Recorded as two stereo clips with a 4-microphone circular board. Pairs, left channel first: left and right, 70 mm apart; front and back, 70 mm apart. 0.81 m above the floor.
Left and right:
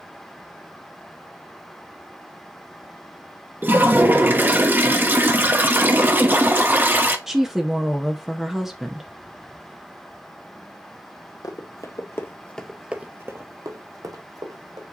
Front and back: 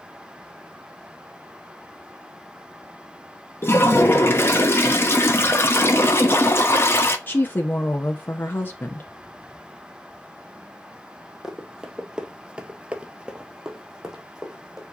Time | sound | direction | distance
3.6 | a toilet flushing | 40° right | 0.9 m
7.3 | a woman speaking | 10° right | 0.8 m
11.4 | running footsteps | 95° left | 1.5 m